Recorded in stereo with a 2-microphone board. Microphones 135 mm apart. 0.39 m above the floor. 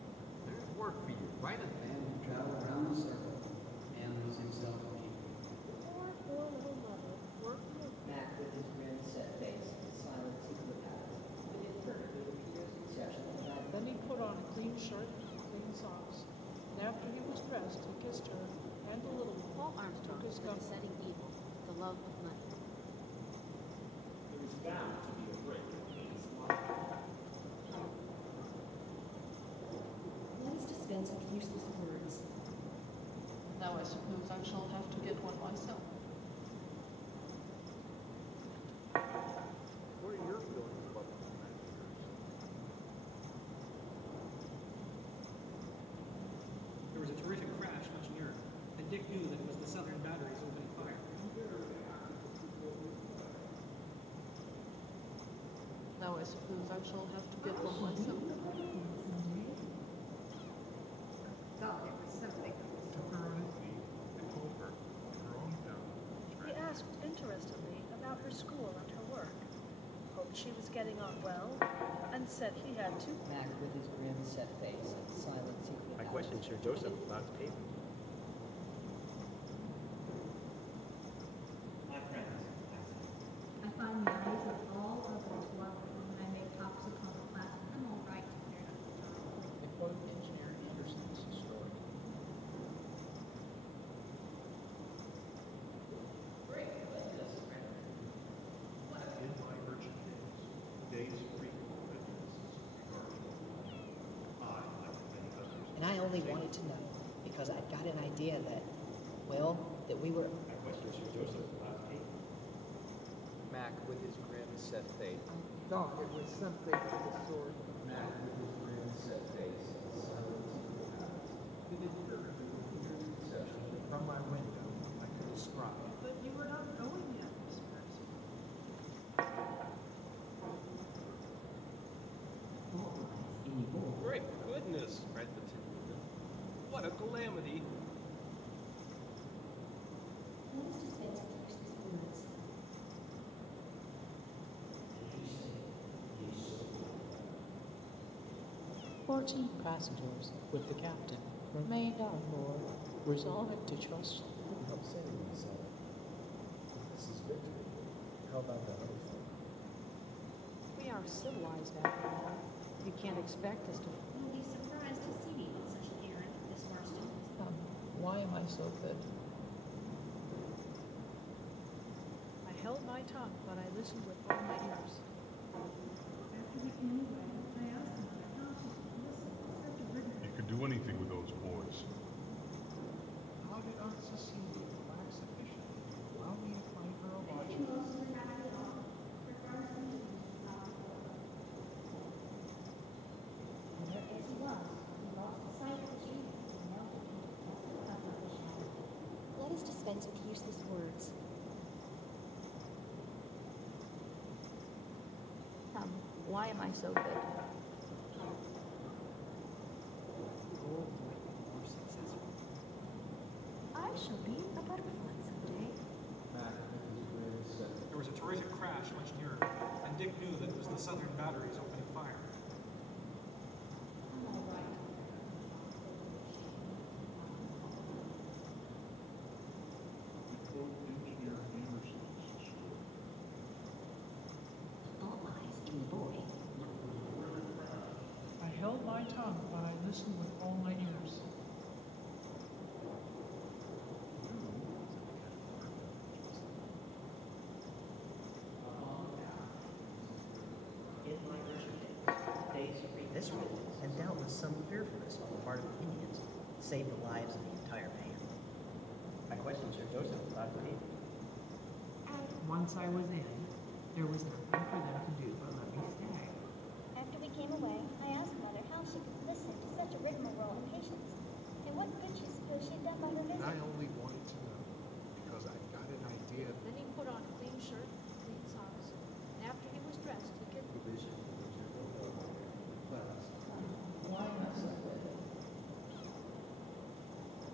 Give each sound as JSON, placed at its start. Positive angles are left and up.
{"t": 0.5, "sound": "a man speaking", "side_deg": 15, "distance_m": 1.7}
{"t": 1.8, "sound": "a man speaking", "side_deg": -60, "distance_m": 6.5}
{"t": 5.8, "sound": "a woman speaking", "side_deg": -40, "distance_m": 1.3}
{"t": 8.0, "sound": "a man speaking", "side_deg": -70, "distance_m": 8.0}
{"t": 13.7, "sound": "a woman speaking", "side_deg": 35, "distance_m": 1.6}
{"t": 19.6, "sound": "a woman speaking", "side_deg": -25, "distance_m": 0.9}
{"t": 24.3, "sound": "a man speaking", "side_deg": -70, "distance_m": 8.5}
{"t": 30.4, "sound": "a woman speaking", "side_deg": -65, "distance_m": 5.0}
{"t": 33.6, "sound": "a woman speaking", "side_deg": -25, "distance_m": 3.5}
{"t": 40.0, "sound": "a man speaking", "side_deg": 15, "distance_m": 1.2}
{"t": 46.9, "sound": "a man speaking", "side_deg": -55, "distance_m": 3.5}
{"t": 51.1, "sound": "a woman speaking", "side_deg": -20, "distance_m": 4.0}
{"t": 56.0, "sound": "a woman speaking", "side_deg": -25, "distance_m": 1.3}
{"t": 57.4, "sound": "a woman speaking", "side_deg": -65, "distance_m": 4.0}
{"t": 61.2, "sound": "a woman speaking", "side_deg": -65, "distance_m": 4.0}
{"t": 62.8, "sound": "a man speaking", "side_deg": -10, "distance_m": 2.5}
{"t": 66.4, "sound": "a woman speaking", "side_deg": 0, "distance_m": 1.6}
{"t": 73.2, "sound": "a man speaking", "side_deg": -60, "distance_m": 1.7}
{"t": 76.0, "sound": "a man speaking", "side_deg": 0, "distance_m": 0.9}
{"t": 81.9, "sound": "a man speaking", "side_deg": -70, "distance_m": 9.0}
{"t": 83.6, "sound": "a woman speaking", "side_deg": -25, "distance_m": 5.0}
{"t": 87.7, "sound": "a woman speaking", "side_deg": -15, "distance_m": 3.0}
{"t": 89.6, "sound": "a man speaking", "side_deg": -40, "distance_m": 1.8}
{"t": 96.5, "sound": "a man speaking", "side_deg": -35, "distance_m": 6.0}
{"t": 99.2, "sound": "a man speaking", "side_deg": -70, "distance_m": 4.0}
{"t": 105.8, "sound": "a man speaking", "side_deg": 50, "distance_m": 1.3}
{"t": 110.5, "sound": "a man speaking", "side_deg": -85, "distance_m": 6.0}
{"t": 113.5, "sound": "a man speaking", "side_deg": 5, "distance_m": 1.6}
{"t": 115.3, "sound": "a woman speaking", "side_deg": -25, "distance_m": 1.1}
{"t": 117.8, "sound": "a man speaking", "side_deg": -75, "distance_m": 3.5}
{"t": 123.9, "sound": "a man speaking", "side_deg": -60, "distance_m": 2.5}
{"t": 126.0, "sound": "a woman speaking", "side_deg": -50, "distance_m": 3.5}
{"t": 132.5, "sound": "a woman speaking", "side_deg": -50, "distance_m": 3.5}
{"t": 134.0, "sound": "a man speaking", "side_deg": 0, "distance_m": 1.3}
{"t": 140.5, "sound": "a woman speaking", "side_deg": -45, "distance_m": 7.5}
{"t": 144.9, "sound": "a man speaking", "side_deg": -50, "distance_m": 8.0}
{"t": 149.1, "sound": "a woman speaking", "side_deg": 40, "distance_m": 1.0}
{"t": 154.4, "sound": "a man speaking", "side_deg": -30, "distance_m": 2.0}
{"t": 160.8, "sound": "a woman speaking", "side_deg": 10, "distance_m": 1.1}
{"t": 164.1, "sound": "a woman speaking", "side_deg": -75, "distance_m": 4.5}
{"t": 167.4, "sound": "a woman speaking", "side_deg": 40, "distance_m": 1.1}
{"t": 172.4, "sound": "a woman speaking", "side_deg": -5, "distance_m": 0.9}
{"t": 176.3, "sound": "a woman speaking", "side_deg": -65, "distance_m": 4.5}
{"t": 180.2, "sound": "a man speaking", "side_deg": -15, "distance_m": 1.3}
{"t": 183.4, "sound": "a man speaking", "side_deg": -40, "distance_m": 2.0}
{"t": 187.2, "sound": "a woman speaking", "side_deg": -75, "distance_m": 6.5}
{"t": 193.8, "sound": "a woman speaking", "side_deg": -60, "distance_m": 2.5}
{"t": 199.4, "sound": "a woman speaking", "side_deg": -45, "distance_m": 1.2}
{"t": 205.7, "sound": "a woman speaking", "side_deg": -15, "distance_m": 0.8}
{"t": 210.6, "sound": "a man speaking", "side_deg": 15, "distance_m": 1.1}
{"t": 213.7, "sound": "a woman speaking", "side_deg": -20, "distance_m": 3.0}
{"t": 216.3, "sound": "a man speaking", "side_deg": -50, "distance_m": 2.5}
{"t": 217.9, "sound": "a man speaking", "side_deg": -30, "distance_m": 3.0}
{"t": 224.1, "sound": "a woman speaking", "side_deg": -75, "distance_m": 9.0}
{"t": 230.3, "sound": "a man speaking", "side_deg": -65, "distance_m": 3.5}
{"t": 234.8, "sound": "a woman speaking", "side_deg": -50, "distance_m": 3.5}
{"t": 236.8, "sound": "a man speaking", "side_deg": -40, "distance_m": 5.5}
{"t": 238.4, "sound": "a woman speaking", "side_deg": -60, "distance_m": 2.5}
{"t": 244.2, "sound": "a man speaking", "side_deg": -20, "distance_m": 3.0}
{"t": 248.6, "sound": "a man speaking", "side_deg": -75, "distance_m": 6.0}
{"t": 251.0, "sound": "a man speaking", "side_deg": -70, "distance_m": 8.5}
{"t": 253.1, "sound": "a man speaking", "side_deg": -15, "distance_m": 2.5}
{"t": 259.3, "sound": "a man speaking", "side_deg": -15, "distance_m": 2.0}
{"t": 262.1, "sound": "a woman speaking", "side_deg": -20, "distance_m": 3.0}
{"t": 266.9, "sound": "a woman speaking", "side_deg": 50, "distance_m": 1.6}
{"t": 273.3, "sound": "a man speaking", "side_deg": -20, "distance_m": 1.1}
{"t": 276.6, "sound": "a woman speaking", "side_deg": 0, "distance_m": 1.6}
{"t": 280.7, "sound": "a man speaking", "side_deg": -55, "distance_m": 6.0}
{"t": 283.5, "sound": "a woman speaking", "side_deg": -60, "distance_m": 6.0}